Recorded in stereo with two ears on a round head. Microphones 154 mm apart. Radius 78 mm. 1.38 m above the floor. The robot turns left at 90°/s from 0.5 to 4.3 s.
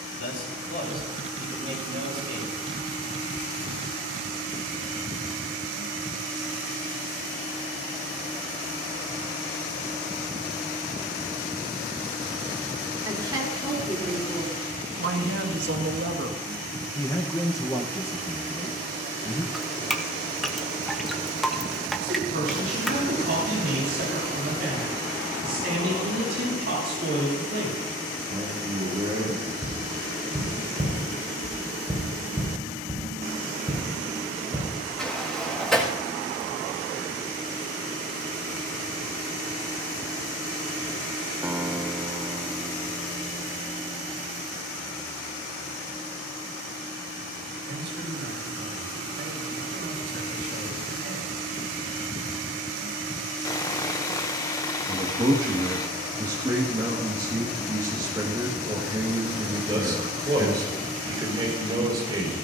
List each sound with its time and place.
0.2 s a man speaking: 70° left, 4 m; by 2.5 s 110° right, 4 m
13.1 s a woman speaking: 25° right (ahead or behind), 3.5 m
15.0 s a woman speaking: 80° right, 1.9 m
16.9 s a man speaking: 20° left (ahead or behind), 1.0 m
19.5 s dripping: centre (ahead or behind), 1.0 m
22.0 s a man speaking: 60° right (ahead or behind), 8 m
28.3 s a man speaking: 30° right (ahead or behind), 2.5 m
29.6 s tapping: 20° right (ahead or behind), 5 m
35.0 s a sliding door: 5° left (ahead or behind), 2 m
41.4 s a guitar: 10° right (ahead or behind), 0.6 m
47.7 s a man speaking: 65° right (ahead or behind), 6.5 m
53.5 s sawing: 20° left (ahead or behind), 0.7 m
54.9 s a man speaking: 20° right (ahead or behind), 1.7 m
59.6 s a man speaking: 25° right (ahead or behind), 4.5 m